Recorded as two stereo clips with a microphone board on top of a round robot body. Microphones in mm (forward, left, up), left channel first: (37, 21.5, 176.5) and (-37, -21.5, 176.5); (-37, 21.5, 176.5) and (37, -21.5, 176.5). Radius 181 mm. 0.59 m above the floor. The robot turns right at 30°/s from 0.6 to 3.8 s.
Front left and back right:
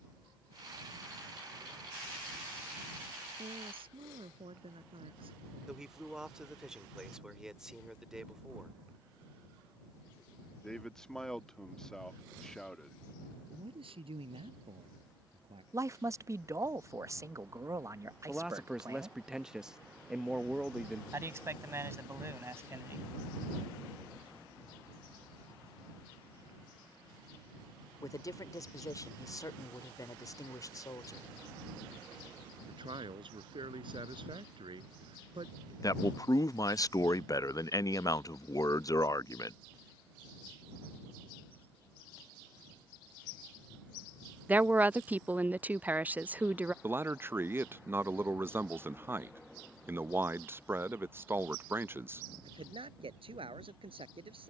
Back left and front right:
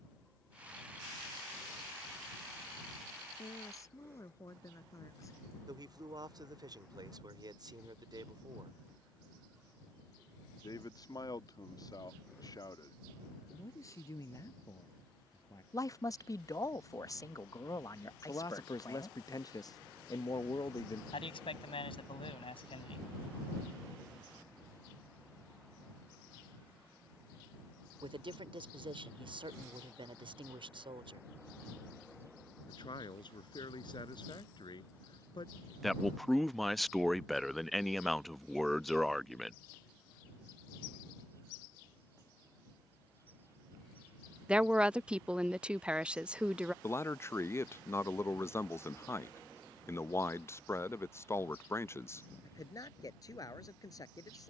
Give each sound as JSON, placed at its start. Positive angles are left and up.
{"t": 3.4, "sound": "a woman speaking", "azimuth_deg": -170}
{"t": 5.7, "sound": "a man speaking", "azimuth_deg": -65}
{"t": 10.6, "sound": "a man speaking", "azimuth_deg": 115}
{"t": 13.5, "sound": "a man speaking", "azimuth_deg": -160}
{"t": 15.7, "sound": "a man speaking", "azimuth_deg": 175}
{"t": 18.3, "sound": "a man speaking", "azimuth_deg": 130}
{"t": 21.1, "sound": "a man speaking", "azimuth_deg": 150}
{"t": 28.0, "sound": "a man speaking", "azimuth_deg": -20}
{"t": 32.7, "sound": "a man speaking", "azimuth_deg": 180}
{"t": 35.8, "sound": "a man speaking", "azimuth_deg": 60}
{"t": 44.5, "sound": "a woman speaking", "azimuth_deg": -95}
{"t": 46.8, "sound": "a man speaking", "azimuth_deg": 170}
{"t": 52.5, "sound": "a man speaking", "azimuth_deg": -165}